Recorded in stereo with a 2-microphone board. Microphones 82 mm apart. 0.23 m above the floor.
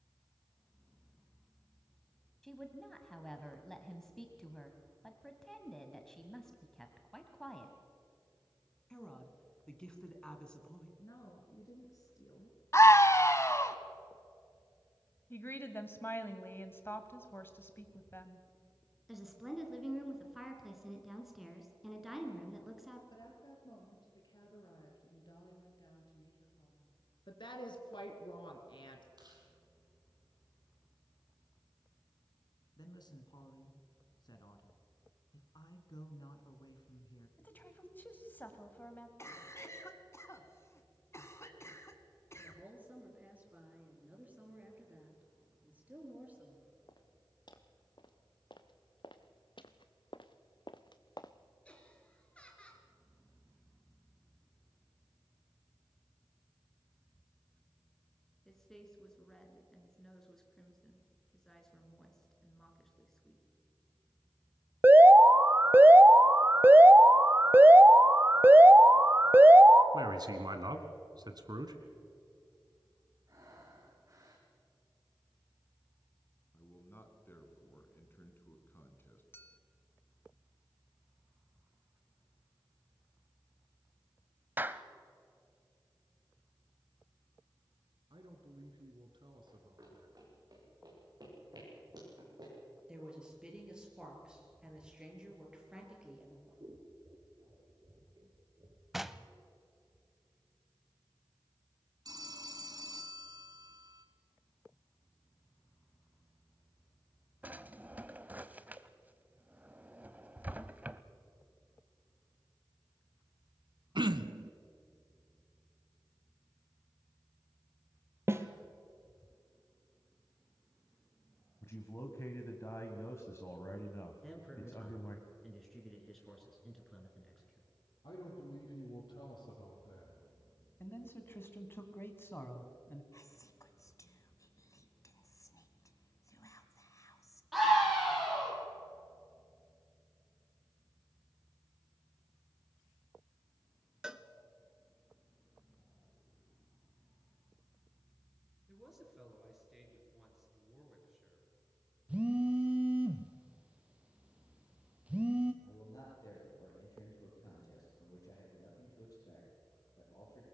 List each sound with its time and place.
2.4 s a woman speaking: 5° left (ahead or behind), 1.4 m
8.9 s a woman speaking: 10° left (ahead or behind), 2.5 m
11.0 s a woman speaking: 45° left (ahead or behind), 3 m
12.7 s a scream: 35° left (ahead or behind), 1.4 m
15.3 s a woman speaking: 25° left (ahead or behind), 1.5 m
19.1 s a woman speaking: 5° right (ahead or behind), 2.5 m
23.1 s a woman speaking: 55° left (ahead or behind), 4.5 m
27.3 s a woman speaking: 70° left (ahead or behind), 3 m
29.2 s chewing: 55° right (ahead or behind), 4 m
32.8 s a man speaking: 55° left (ahead or behind), 2.5 m
37.4 s a woman speaking: 20° left (ahead or behind), 1.6 m
39.2 s a cough: 35° left (ahead or behind), 2 m
42.4 s a woman speaking: 20° right (ahead or behind), 4.5 m
46.9 s footsteps: 55° left (ahead or behind), 2.5 m; by 51.3 s 50° left (ahead or behind), 1.1 m
51.6 s laughter: 15° left (ahead or behind), 4.5 m
58.5 s a woman speaking: 5° left (ahead or behind), 3.5 m
64.8 s an alarm: 25° right (ahead or behind), 0.8 m
69.9 s a man speaking: 55° right (ahead or behind), 1.9 m
73.3 s breathing: 40° right (ahead or behind), 3.5 m
76.5 s a man speaking: 25° left (ahead or behind), 2.5 m
79.3 s a clink: 25° left (ahead or behind), 1.2 m
84.6 s a clap: 25° right (ahead or behind), 0.7 m
88.1 s a man speaking: 70° right (ahead or behind), 2.5 m
89.5 s running footsteps: 45° right (ahead or behind), 8.5 m; by 92.5 s 55° right (ahead or behind), 11.5 m
92.9 s a woman speaking: 10° right (ahead or behind), 5 m
96.6 s scissors: 55° right (ahead or behind), 3.5 m
98.9 s knocking: 5° right (ahead or behind), 0.7 m
102.0 s a phone ringing: 55° right (ahead or behind), 1.7 m
107.4 s a drawer: 20° right (ahead or behind), 0.8 m
114.0 s throat clearing: 70° right (ahead or behind), 0.6 m
118.3 s a snare drum: 30° right (ahead or behind), 1.2 m
121.6 s a man speaking: 30° left (ahead or behind), 1.6 m
124.2 s a man speaking: 5° left (ahead or behind), 4 m
128.0 s a man speaking: 65° left (ahead or behind), 5 m
130.8 s a man speaking: 25° left (ahead or behind), 2 m
133.1 s whispering: 40° left (ahead or behind), 1.9 m
137.5 s a scream: centre (ahead or behind), 9.5 m
144.0 s a cowbell: 10° right (ahead or behind), 1.0 m
148.7 s a man speaking: 5° right (ahead or behind), 4.5 m
152.1 s a phone buzzing: 15° right (ahead or behind), 1.4 m
155.6 s a man speaking: 45° left (ahead or behind), 6.5 m